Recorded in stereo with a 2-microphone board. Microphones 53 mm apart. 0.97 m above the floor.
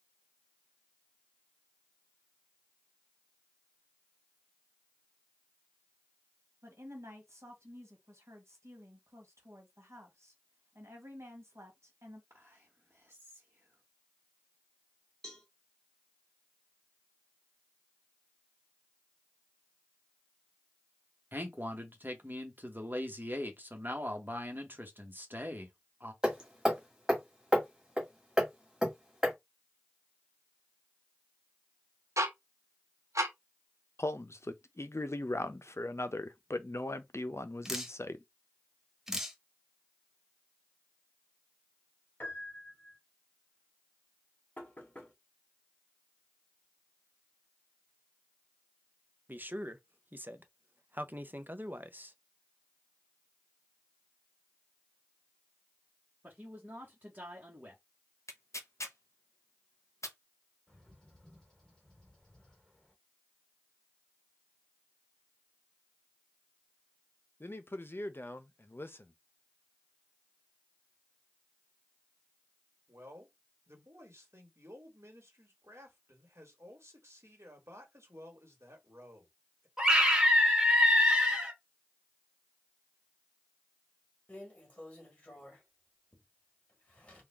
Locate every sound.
6.6 s a woman speaking: 65° right (ahead or behind), 1.4 m
12.3 s whispering: 55° right (ahead or behind), 1.5 m
15.2 s a cowbell: 10° left (ahead or behind), 1.8 m
21.3 s a man speaking: 40° right (ahead or behind), 1.1 m
26.2 s hammering: 15° right (ahead or behind), 2 m
32.2 s ticking: 80° right, 0.9 m
34.0 s a man speaking: 60° left (ahead or behind), 0.5 m
37.6 s dripping: 10° right (ahead or behind), 0.8 m
42.2 s a piano: 40° left (ahead or behind), 2.0 m
44.6 s knocking: 30° left (ahead or behind), 1.1 m
49.3 s a man speaking: 40° right (ahead or behind), 0.5 m
56.2 s a man speaking: 30° right (ahead or behind), 1.2 m
58.3 s tearing paper: 70° left (ahead or behind), 0.6 m
60.7 s a bird: 15° left (ahead or behind), 1.8 m
67.4 s a man speaking: 45° left (ahead or behind), 0.5 m
72.9 s a man speaking: 60° right (ahead or behind), 1.5 m
79.8 s a scream: 10° right (ahead or behind), 2.0 m
84.3 s a drawer: 25° left (ahead or behind), 1.7 m